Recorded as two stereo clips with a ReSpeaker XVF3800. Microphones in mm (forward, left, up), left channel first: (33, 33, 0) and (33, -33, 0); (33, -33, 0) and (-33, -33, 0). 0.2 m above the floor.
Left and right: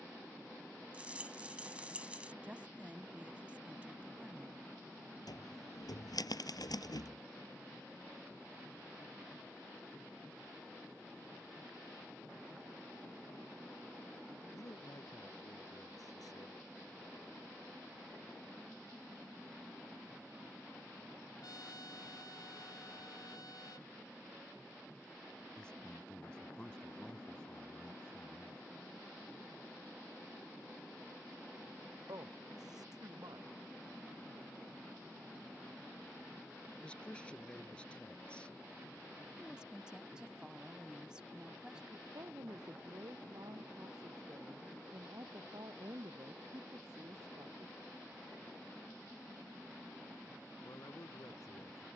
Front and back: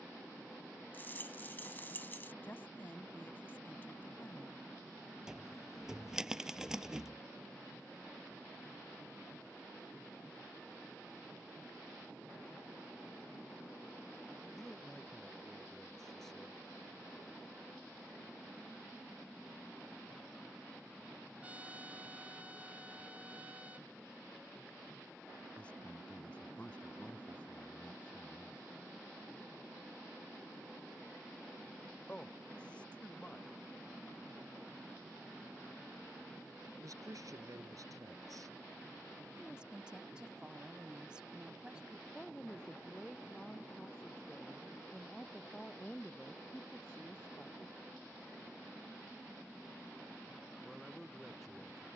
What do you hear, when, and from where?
0.9 s a rattle: 30° right
2.4 s a woman speaking: 35° right
5.3 s a cupboard door: 100° left
14.5 s a man speaking: 85° left
21.4 s a trumpet: 110° left
25.6 s a man speaking: 35° left
32.1 s a man speaking: 75° right
36.8 s a man speaking: 160° left
39.4 s a woman speaking: 135° right
41.9 s a woman speaking: 80° right
50.6 s a man speaking: 90° left